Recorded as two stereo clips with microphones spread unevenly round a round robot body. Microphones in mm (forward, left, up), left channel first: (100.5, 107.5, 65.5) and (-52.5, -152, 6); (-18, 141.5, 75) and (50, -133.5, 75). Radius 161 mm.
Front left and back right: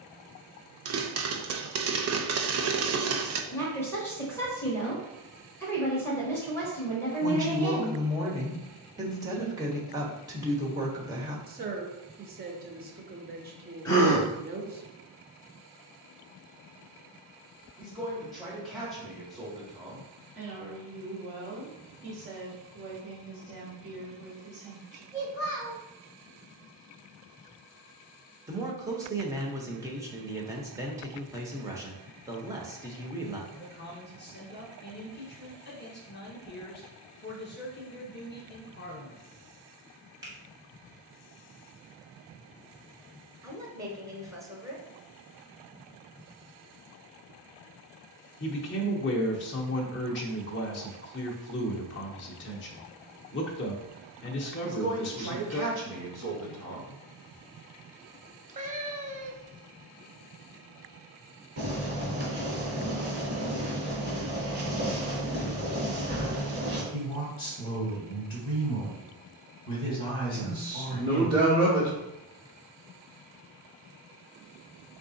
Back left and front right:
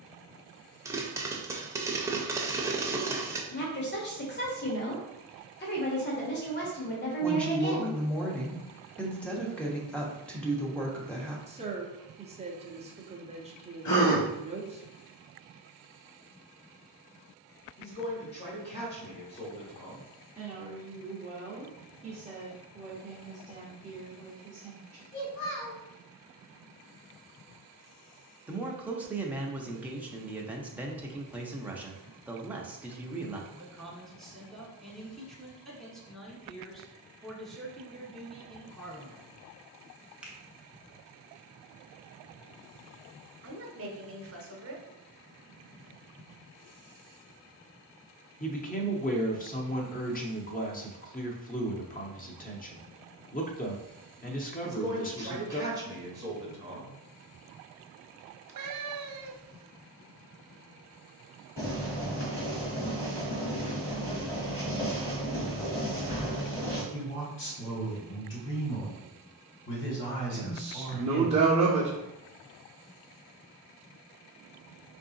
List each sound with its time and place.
0.8 s a pop: 155° right, 0.5 m
3.5 s a woman speaking: 150° left, 1.3 m
7.2 s a woman speaking: 175° right, 1.1 m
11.5 s a woman speaking: 135° right, 0.9 m
13.8 s a gasp: 135° left, 1.2 m
17.8 s a man speaking: 155° left, 2 m
20.4 s a woman speaking: 140° right, 1.2 m
25.1 s a child speaking: 145° left, 2 m
28.5 s a man speaking: 155° right, 0.8 m
33.5 s a man speaking: 15° left, 1.2 m
40.2 s a finger snap: 160° right, 1.3 m
43.4 s a woman speaking: 50° right, 1.3 m
48.4 s a man speaking: 90° left, 0.8 m
54.6 s a man speaking: 150° right, 2 m
58.5 s a cat meowing: 65° right, 0.6 m
61.6 s boiling: 175° right, 1.7 m
66.9 s a man speaking: 140° left, 2 m
70.3 s a man speaking: 110° right, 1.2 m